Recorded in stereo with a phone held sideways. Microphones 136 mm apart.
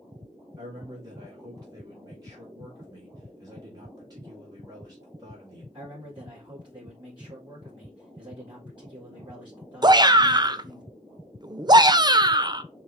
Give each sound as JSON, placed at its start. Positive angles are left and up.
{"t": 0.6, "sound": "a man speaking", "side_deg": -30, "distance_m": 2.0}
{"t": 5.7, "sound": "a man speaking", "side_deg": -35, "distance_m": 3.0}
{"t": 9.8, "sound": "a shout", "side_deg": -30, "distance_m": 0.6}